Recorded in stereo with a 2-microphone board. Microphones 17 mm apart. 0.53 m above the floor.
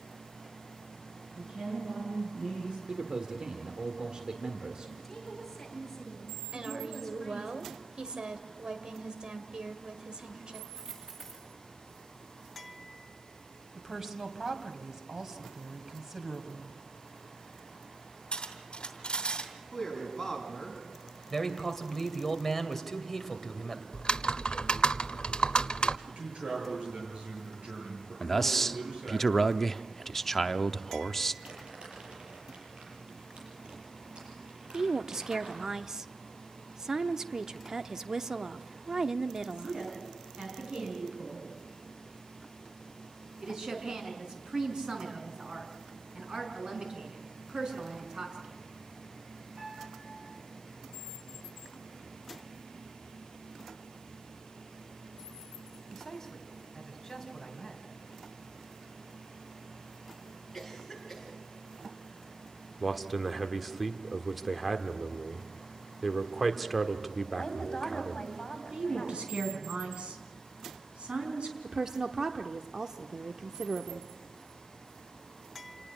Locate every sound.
1.4 s a woman speaking: 55° right (ahead or behind), 6 m
2.9 s a man speaking: 50° right (ahead or behind), 1.6 m
5.0 s a woman speaking: 10° left (ahead or behind), 8.5 m
6.5 s a woman speaking: 60° right (ahead or behind), 2.5 m
10.8 s a dropped coin: 35° right (ahead or behind), 7.5 m
13.8 s a woman speaking: 30° right (ahead or behind), 2.5 m
18.3 s cutlery clinking: 70° left (ahead or behind), 2.5 m
19.7 s a man speaking: 25° left (ahead or behind), 6 m
21.3 s a man speaking: 15° left (ahead or behind), 2 m
23.9 s typing on a keyboard: 70° left (ahead or behind), 0.6 m
26.1 s a man speaking: 80° right, 8 m
28.2 s a man speaking: 15° left (ahead or behind), 0.7 m
31.4 s crumpling: 65° right (ahead or behind), 7.5 m
34.7 s a woman speaking: 35° right (ahead or behind), 0.8 m
39.5 s a woman speaking: 50° right (ahead or behind), 6.5 m
43.4 s a woman speaking: 55° right (ahead or behind), 4.5 m
49.6 s a piano: 50° right (ahead or behind), 9.5 m
55.9 s a man speaking: 15° left (ahead or behind), 4.5 m
60.5 s a cough: 10° left (ahead or behind), 6.5 m
62.8 s a man speaking: centre (ahead or behind), 1.4 m
67.4 s a woman speaking: 40° left (ahead or behind), 4 m
68.7 s a woman speaking: 75° right (ahead or behind), 4 m
71.6 s a woman speaking: 40° right (ahead or behind), 0.9 m